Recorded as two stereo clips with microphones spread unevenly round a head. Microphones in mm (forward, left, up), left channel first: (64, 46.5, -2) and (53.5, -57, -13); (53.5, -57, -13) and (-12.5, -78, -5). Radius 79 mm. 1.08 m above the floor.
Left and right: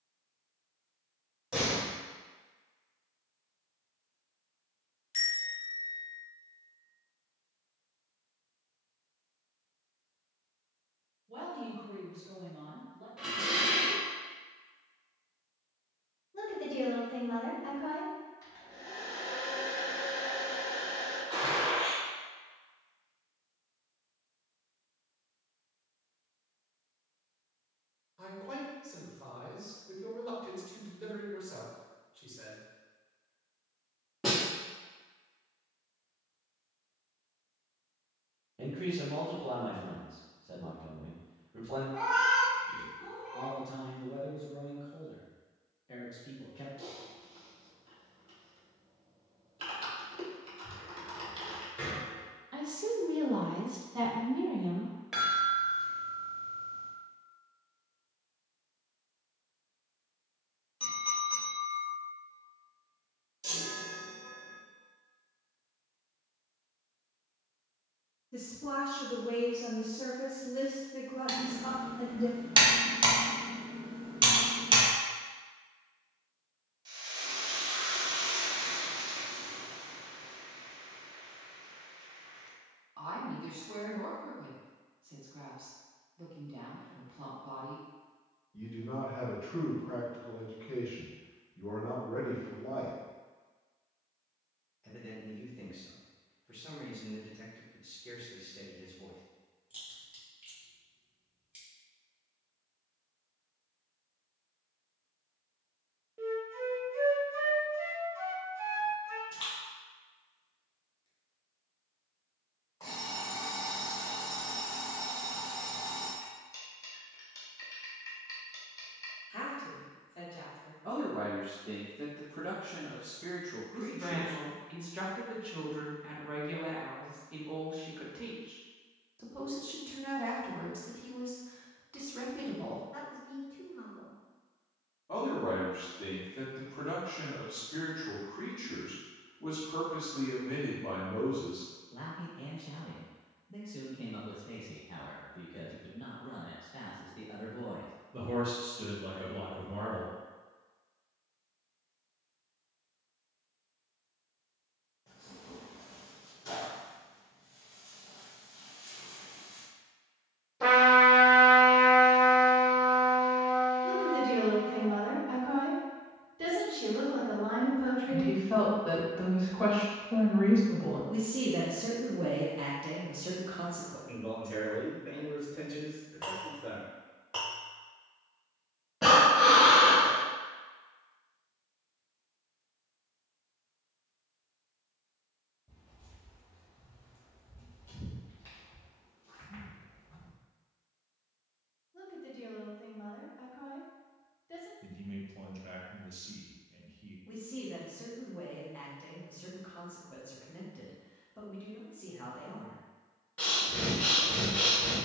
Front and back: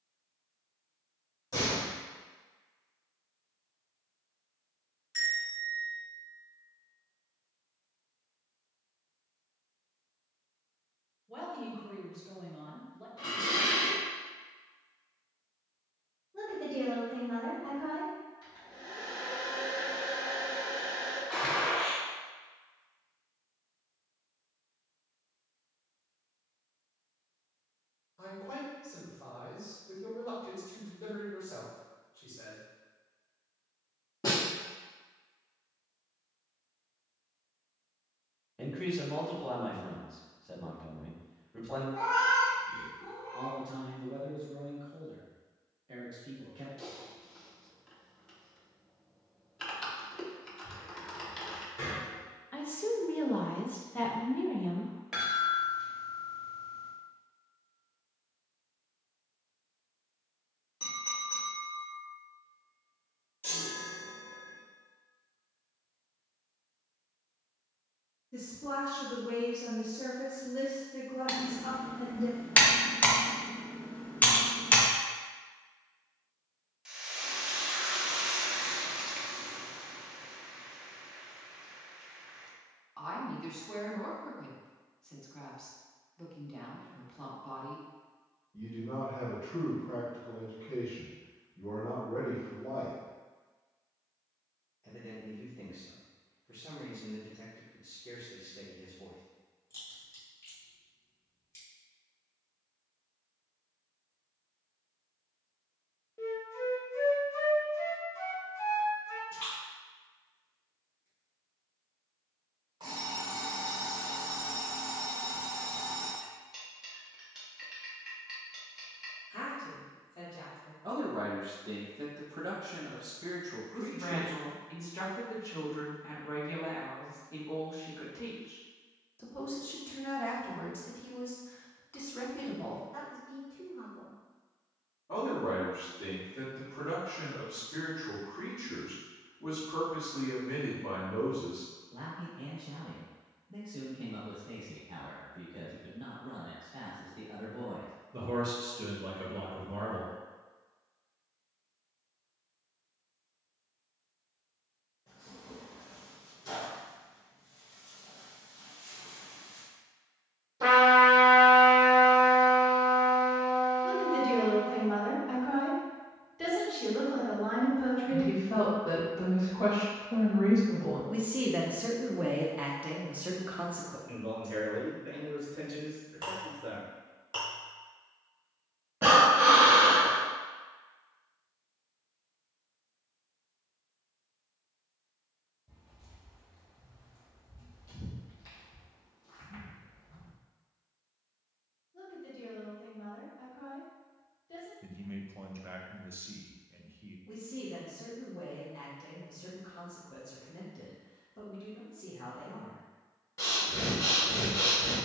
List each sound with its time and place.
1.5 s a door slam: 15° right, 1.9 m
5.1 s a bell: 70° left, 1.4 m
11.3 s a woman speaking: 75° right, 1.4 m
13.2 s dishes clattering: 10° right, 0.9 m
16.3 s a woman speaking: 100° left, 0.8 m
18.4 s a hair dryer: 30° left, 1.2 m
21.3 s a gunshot: 65° right, 1.7 m
28.2 s a man speaking: 15° right, 1.7 m
34.2 s a snare drum: 10° right, 1.5 m
38.6 s a man speaking: 65° right, 1.5 m
41.9 s a cat meowing: 10° right, 0.9 m
43.3 s a man speaking: 150° left, 0.6 m
46.8 s typing on a keyboard: 70° right, 1.0 m
50.6 s a cupboard door: 5° left, 1.0 m
52.5 s a woman speaking: 45° right, 0.6 m
55.1 s a chime: 165° left, 0.8 m
60.8 s a clink: 50° left, 1.7 m
63.4 s a chime: 45° right, 1.5 m
68.3 s a woman speaking: 45° left, 1.2 m
71.3 s typing on a keyboard: 55° right, 0.6 m
76.8 s frying: 105° right, 0.6 m
83.0 s a woman speaking: 60° right, 1.2 m
88.5 s a man speaking: 60° left, 1.5 m
94.8 s a man speaking: straight ahead, 1.3 m
99.7 s a crack: 20° right, 1.9 m
106.2 s a flute: 30° right, 0.5 m
109.3 s a splash: 65° left, 0.9 m
112.8 s an alarm clock: 155° left, 0.7 m
116.2 s cutlery clinking: 125° left, 0.5 m
119.3 s a woman speaking: 50° left, 1.3 m
120.8 s a man speaking: 130° right, 0.8 m
123.7 s a woman speaking: 20° right, 1.1 m
129.2 s a woman speaking: 30° right, 0.9 m
132.9 s a woman speaking: 10° left, 1.7 m
135.1 s a man speaking: 40° left, 1.5 m
141.9 s a man speaking: 145° left, 0.6 m
148.1 s a man speaking: 140° right, 0.7 m
155.1 s tearing paper: 30° left, 1.5 m
160.6 s a trumpet: straight behind, 1.0 m
163.8 s a woman speaking: 70° right, 1.4 m
168.1 s a woman speaking: 5° left, 1.7 m
171.1 s a man speaking: 90° right, 0.6 m
174.1 s a man speaking: 175° left, 1.0 m
176.2 s a clink: straight behind, 0.9 m
179.0 s breathing: 160° right, 0.6 m
185.7 s footsteps: 140° left, 1.2 m; by 190.3 s 20° left, 2.5 m
191.9 s a woman speaking: 20° left, 1.3 m
194.8 s a man speaking: 100° right, 0.6 m
197.3 s a man speaking: 10° left, 1.1 m
203.4 s breathing: 25° left, 0.8 m